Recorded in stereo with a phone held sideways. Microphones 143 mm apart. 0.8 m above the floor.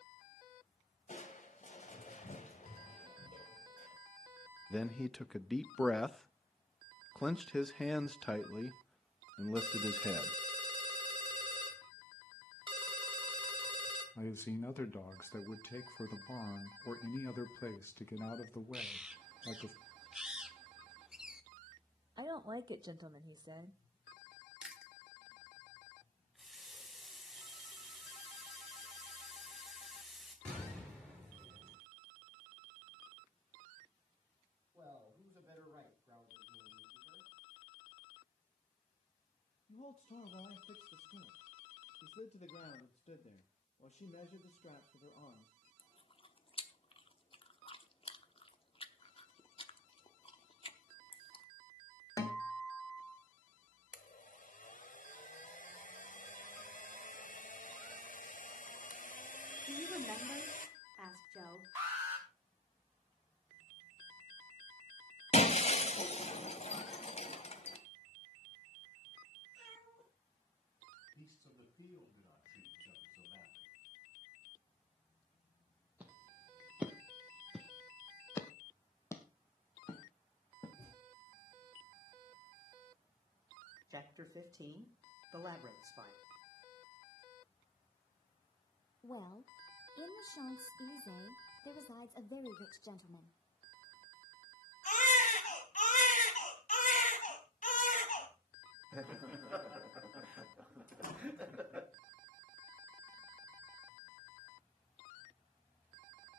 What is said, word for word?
Then he took a deep breath, clenched his hands tightly, and lifted his head. I have seen other dogs that would take for the barn or any other place to get out of the way, like a... I don't like it, gentlemen, he said. Well, who's a better right, growled the innkeeper. You hold strong while I fix the skin. He slid to the ground and stood there, while she measured the straps with her arms. Do you remember? Asked Joe. Beasts of the field do not treat each other so badly. Chapter fifteen, The Labyrinth Spider. Well, in the Champs-Élysées, there resides a very rich gentleman.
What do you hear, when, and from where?
1.1 s crushing: 60° left (ahead or behind), 1.9 m
4.7 s a man speaking: 5° left (ahead or behind), 0.6 m
9.6 s a ringtone: 35° right (ahead or behind), 2 m
14.2 s a man speaking: 15° left (ahead or behind), 0.9 m
18.7 s a bird: 5° right (ahead or behind), 0.8 m
22.2 s a woman speaking: 30° right (ahead or behind), 0.6 m
24.6 s chewing: 5° right (ahead or behind), 1.5 m
26.4 s a running tap: centre (ahead or behind), 2.5 m
30.4 s an explosion: 5° left (ahead or behind), 7 m
34.7 s a man speaking: 15° right (ahead or behind), 5.5 m
39.7 s a man speaking: 50° left (ahead or behind), 1.0 m
45.8 s chewing: 40° left (ahead or behind), 0.9 m
52.2 s a guitar: 20° left (ahead or behind), 2.5 m
53.9 s a blender: 70° left (ahead or behind), 1.2 m
59.7 s a woman speaking: 5° right (ahead or behind), 1.8 m
61.8 s an alarm: 15° right (ahead or behind), 5.5 m
65.3 s breaking glass: 50° left (ahead or behind), 1.4 m
69.5 s a cat meowing: 5° right (ahead or behind), 6.5 m
71.1 s a man speaking: 20° left (ahead or behind), 5.5 m
76.0 s footsteps: 15° right (ahead or behind), 2 m; by 80.7 s 20° left (ahead or behind), 3.5 m
80.8 s a thud: 25° left (ahead or behind), 7 m
83.9 s a man speaking: 25° right (ahead or behind), 1.5 m
89.0 s a woman speaking: 25° left (ahead or behind), 0.8 m
94.8 s a baby crying: 65° left (ahead or behind), 2 m
98.9 s laughter: 10° right (ahead or behind), 1.2 m
100.9 s a splash: 80° left, 3.5 m